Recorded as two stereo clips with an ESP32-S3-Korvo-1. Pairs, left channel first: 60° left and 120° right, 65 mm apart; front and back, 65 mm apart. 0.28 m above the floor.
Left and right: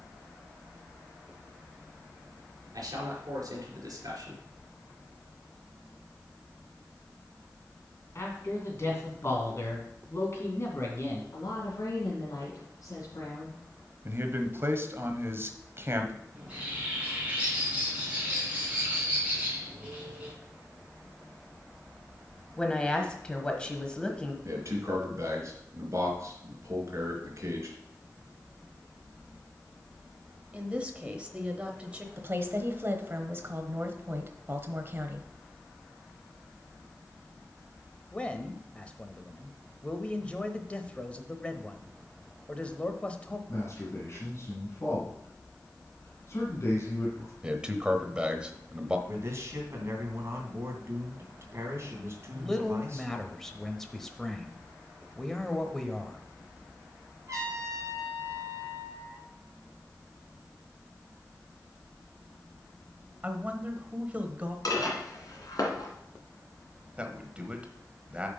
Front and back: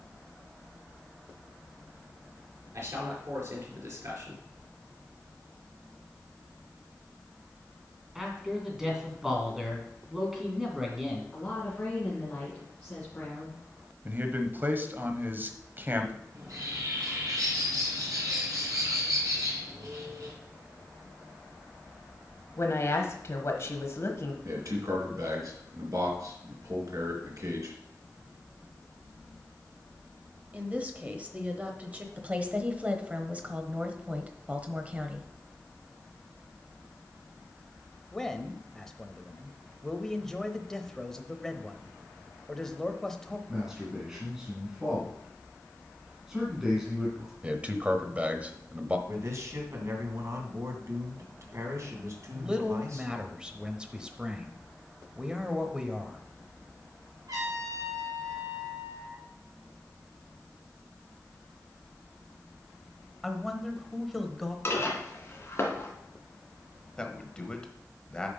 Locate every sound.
2.7 s a man speaking: 150° right, 4 m
8.2 s a man speaking: 100° left, 3 m
11.3 s a woman speaking: 70° left, 2.5 m
14.1 s a man speaking: 140° right, 1.2 m
16.3 s a bird: 170° left, 3 m
22.6 s a woman speaking: 10° right, 1.3 m
24.4 s a man speaking: 160° right, 3.5 m
30.5 s a woman speaking: 160° right, 1.2 m
32.2 s a woman speaking: 130° right, 1.2 m
38.1 s a man speaking: 75° left, 0.9 m
43.5 s a man speaking: 100° left, 2.5 m
47.4 s a man speaking: 170° right, 1.0 m
49.1 s a man speaking: 155° right, 2.5 m
52.3 s a man speaking: 135° left, 0.9 m
57.3 s a trumpet: 160° right, 4 m
63.2 s a man speaking: 90° right, 1.2 m
64.7 s dishes clattering: 45° left, 2 m
67.0 s a man speaking: 65° right, 1.2 m